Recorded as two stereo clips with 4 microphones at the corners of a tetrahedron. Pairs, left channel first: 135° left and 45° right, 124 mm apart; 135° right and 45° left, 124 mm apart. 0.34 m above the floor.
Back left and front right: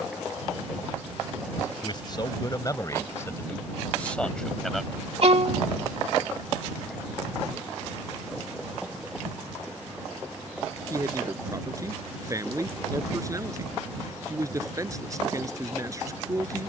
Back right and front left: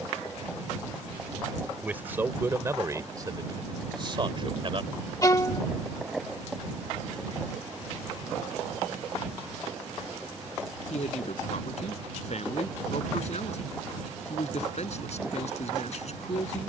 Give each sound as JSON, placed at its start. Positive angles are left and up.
{"t": 1.8, "sound": "a man speaking", "azimuth_deg": 115}
{"t": 5.2, "sound": "a violin", "azimuth_deg": -70}
{"t": 10.9, "sound": "a man speaking", "azimuth_deg": -110}